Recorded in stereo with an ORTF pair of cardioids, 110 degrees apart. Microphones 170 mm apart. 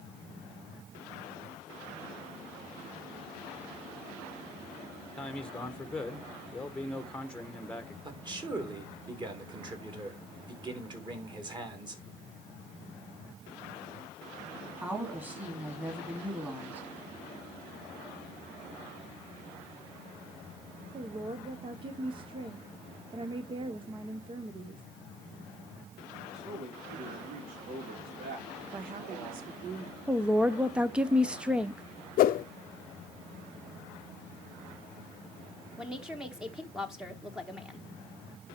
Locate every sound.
5.2 s a man speaking: 5° left, 1.1 m
8.1 s a man speaking: 25° right, 2.5 m
14.6 s a woman speaking: 10° right, 2.5 m
20.9 s a woman speaking: 30° right, 0.9 m
26.3 s a man speaking: 65° right, 3 m
28.7 s a woman speaking: 60° right, 1.8 m
30.1 s a woman speaking: 5° right, 0.6 m
32.2 s a whoosh: 60° left, 0.7 m
35.8 s a woman speaking: 5° right, 1.1 m